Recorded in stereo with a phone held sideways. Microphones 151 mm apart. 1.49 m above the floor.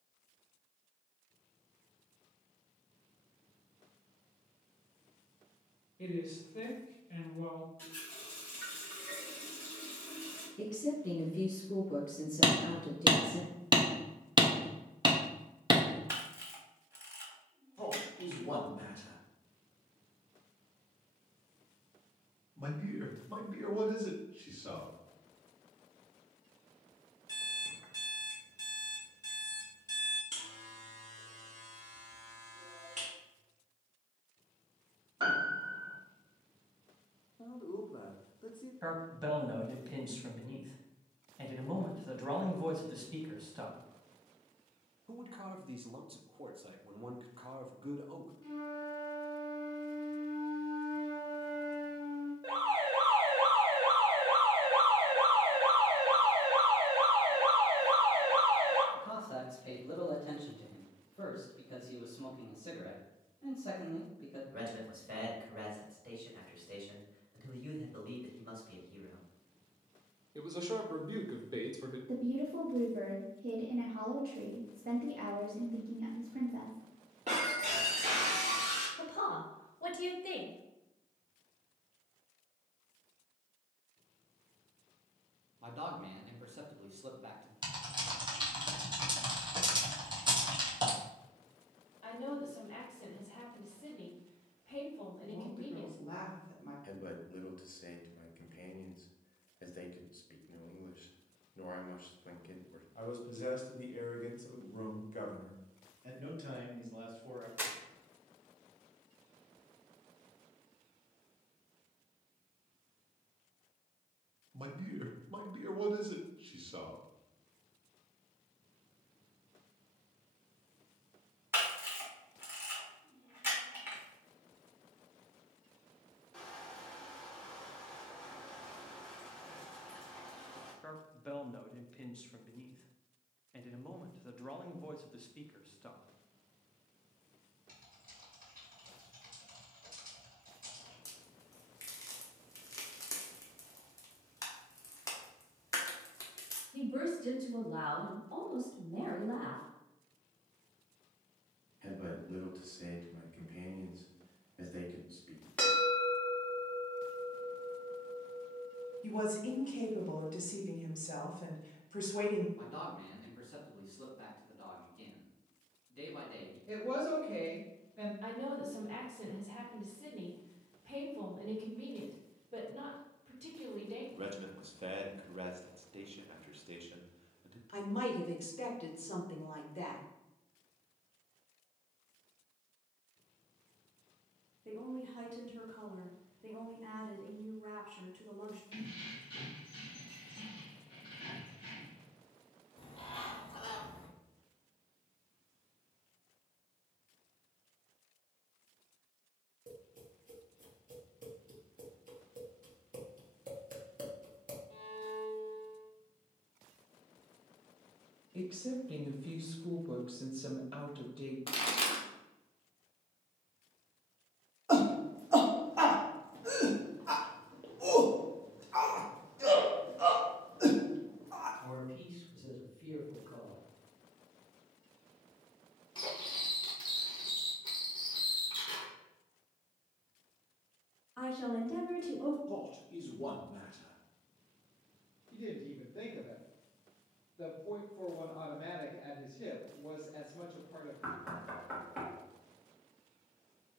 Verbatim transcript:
It is thick and well. Accepting a few school books and some out of date. Oh, is one matter. My dear, my dear, what is it? She sobbed. Her bell note had pinched from beneath, and in a moment the drawling voice of the speaker stopped. Who would carve these lumps of quartzite when one could carve good oak? The Cossacks paid little attention to him, first because he was smoking a cigarette, and secondly because the regiment was fed and caressed at station after station, until the youth had believed that he must be a hero. It was a sharp rebuke of Bates for... The beautiful bluebird, hid in a hollow tree, spent the hours in thinking of his princess. Papa, what do you think? My dog man imperceptibly slipped back to me. I know that some accident has happened to Sydney. Painful and inconvenient. Laugh at my... I had but little to say to my companions, as they could speak no English, nor I much think inward. I was possessed of the arrogance of a grown governor. At no time these last four hours. My dear, my dear, what is it? She sobbed. Bell note had pinched from beneath, and in a moment the drawling voice of the speaker stopped. He burst into a loud, almost merry laugh. Had but little to say to my companions, as they could speak. He was incapable of deceiving himself and persuading... My dog man imperceptibly slipped back to the dog again. Day by day. It was okay, and... I know that some accident has happened to Sydney. Painful and inconvenient, but not particularly dangerous. The regiment was fed and caressed at station after station. I might have expected something like that. They only heightened her color. They only added a new rapture to the luxury. Accepting a few school books and some out-of-date... I shall endeavor to... Oh, what is one matter? He didn't even think of it. The point four one automatic at his hip was as much a part of...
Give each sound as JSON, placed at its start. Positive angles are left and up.
{"t": 6.0, "sound": "a woman speaking", "side_deg": 50, "distance_m": 1.0}
{"t": 7.8, "sound": "a running tap", "side_deg": 15, "distance_m": 1.6}
{"t": 10.6, "sound": "a woman speaking", "side_deg": 60, "distance_m": 1.4}
{"t": 12.4, "sound": "hammering", "side_deg": -30, "distance_m": 0.6}
{"t": 16.1, "sound": "a camera shutter", "side_deg": -15, "distance_m": 0.9}
{"t": 17.8, "sound": "a man speaking", "side_deg": 15, "distance_m": 1.9}
{"t": 22.6, "sound": "a man speaking", "side_deg": -15, "distance_m": 1.4}
{"t": 27.3, "sound": "an alarm clock", "side_deg": -25, "distance_m": 0.8}
{"t": 30.3, "sound": "a buzzer", "side_deg": -55, "distance_m": 1.1}
{"t": 35.2, "sound": "a piano", "side_deg": -30, "distance_m": 1.1}
{"t": 37.4, "sound": "a man speaking", "side_deg": 30, "distance_m": 0.5}
{"t": 38.8, "sound": "a man speaking", "side_deg": -30, "distance_m": 1.2}
{"t": 45.1, "sound": "a man speaking", "side_deg": -40, "distance_m": 0.5}
{"t": 48.4, "sound": "a flute", "side_deg": 25, "distance_m": 1.2}
{"t": 52.4, "sound": "an alarm", "side_deg": -25, "distance_m": 0.6}
{"t": 58.9, "sound": "a man speaking", "side_deg": 40, "distance_m": 1.5}
{"t": 64.5, "sound": "a man speaking", "side_deg": -75, "distance_m": 1.8}
{"t": 70.3, "sound": "a man speaking", "side_deg": -25, "distance_m": 0.6}
{"t": 72.1, "sound": "a woman speaking", "side_deg": -85, "distance_m": 0.6}
{"t": 77.3, "sound": "breaking glass", "side_deg": -50, "distance_m": 1.2}
{"t": 79.0, "sound": "a woman speaking", "side_deg": 65, "distance_m": 0.8}
{"t": 85.6, "sound": "a man speaking", "side_deg": -50, "distance_m": 0.6}
{"t": 87.6, "sound": "typing on a keyboard", "side_deg": -30, "distance_m": 0.7}
{"t": 92.0, "sound": "a woman speaking", "side_deg": 50, "distance_m": 1.3}
{"t": 95.3, "sound": "a woman speaking", "side_deg": 35, "distance_m": 0.9}
{"t": 96.8, "sound": "a man speaking", "side_deg": 75, "distance_m": 0.6}
{"t": 103.0, "sound": "a man speaking", "side_deg": 60, "distance_m": 0.7}
{"t": 106.0, "sound": "a man speaking", "side_deg": -70, "distance_m": 1.2}
{"t": 107.6, "sound": "crumpling", "side_deg": -15, "distance_m": 0.6}
{"t": 114.5, "sound": "a man speaking", "side_deg": -40, "distance_m": 0.6}
{"t": 121.5, "sound": "a camera shutter", "side_deg": -15, "distance_m": 1.3}
{"t": 126.3, "sound": "crushing", "side_deg": 5, "distance_m": 0.9}
{"t": 130.8, "sound": "a man speaking", "side_deg": 5, "distance_m": 0.5}
{"t": 137.7, "sound": "typing on a keyboard", "side_deg": -70, "distance_m": 1.4}
{"t": 141.1, "sound": "a crack", "side_deg": 20, "distance_m": 0.8}
{"t": 146.7, "sound": "a woman speaking", "side_deg": -65, "distance_m": 1.7}
{"t": 151.8, "sound": "a man speaking", "side_deg": -80, "distance_m": 1.7}
{"t": 155.6, "sound": "a bell", "side_deg": 10, "distance_m": 1.2}
{"t": 159.0, "sound": "a woman speaking", "side_deg": 60, "distance_m": 0.9}
{"t": 162.6, "sound": "a man speaking", "side_deg": 50, "distance_m": 2.0}
{"t": 166.7, "sound": "a woman speaking", "side_deg": -10, "distance_m": 1.2}
{"t": 168.2, "sound": "a woman speaking", "side_deg": -50, "distance_m": 1.5}
{"t": 174.1, "sound": "a man speaking", "side_deg": -45, "distance_m": 0.5}
{"t": 177.7, "sound": "a woman speaking", "side_deg": 45, "distance_m": 0.9}
{"t": 184.7, "sound": "a woman speaking", "side_deg": -60, "distance_m": 1.3}
{"t": 188.7, "sound": "keys jangling", "side_deg": 35, "distance_m": 1.8}
{"t": 192.8, "sound": "a bird", "side_deg": 35, "distance_m": 0.6}
{"t": 199.7, "sound": "tapping", "side_deg": -70, "distance_m": 0.9}
{"t": 204.7, "sound": "a violin", "side_deg": 40, "distance_m": 0.8}
{"t": 208.3, "sound": "a woman speaking", "side_deg": -40, "distance_m": 1.1}
{"t": 211.5, "sound": "a pop", "side_deg": 40, "distance_m": 0.7}
{"t": 214.7, "sound": "a shout", "side_deg": -20, "distance_m": 0.6}
{"t": 221.6, "sound": "a man speaking", "side_deg": 45, "distance_m": 1.9}
{"t": 225.9, "sound": "cutlery clinking", "side_deg": 30, "distance_m": 0.9}
{"t": 231.2, "sound": "a woman speaking", "side_deg": 5, "distance_m": 1.8}
{"t": 232.5, "sound": "a man speaking", "side_deg": 55, "distance_m": 1.9}
{"t": 235.3, "sound": "a woman speaking", "side_deg": 30, "distance_m": 0.8}
{"t": 241.0, "sound": "knocking", "side_deg": -5, "distance_m": 1.6}